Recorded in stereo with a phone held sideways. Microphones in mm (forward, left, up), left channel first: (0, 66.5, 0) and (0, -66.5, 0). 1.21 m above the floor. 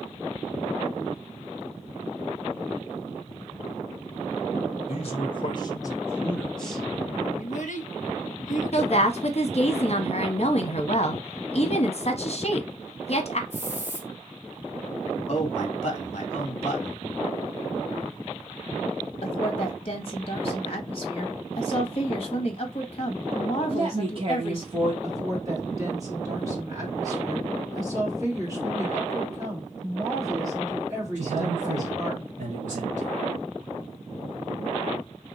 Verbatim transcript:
These were questions of prudence. You ready? So that, with his gazing on her and knowing her well, even in such a shape, yet asks. Oh, my button, my own button. Athwart that dense and darksome atmosphere, I saw a figure swimming upward come, marvelous unto every... Let me carry forth athwart that dense and darksome atmosphere. I saw a figure swimming upward come, marvelous unto every steadfast heart. And it was empty.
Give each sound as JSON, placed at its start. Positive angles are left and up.
{"t": 4.9, "sound": "a man speaking", "side_deg": 50, "distance_m": 1.2}
{"t": 7.4, "sound": "a child speaking", "side_deg": 70, "distance_m": 0.8}
{"t": 8.7, "sound": "a woman speaking", "side_deg": 55, "distance_m": 0.8}
{"t": 13.5, "sound": "a hiss", "side_deg": -15, "distance_m": 2.5}
{"t": 15.3, "sound": "a man speaking", "side_deg": 50, "distance_m": 1.5}
{"t": 19.2, "sound": "a woman speaking", "side_deg": 45, "distance_m": 1.4}
{"t": 23.7, "sound": "a woman speaking", "side_deg": -45, "distance_m": 1.0}
{"t": 25.0, "sound": "a woman speaking", "side_deg": -25, "distance_m": 2.5}
{"t": 31.1, "sound": "a man speaking", "side_deg": -65, "distance_m": 1.5}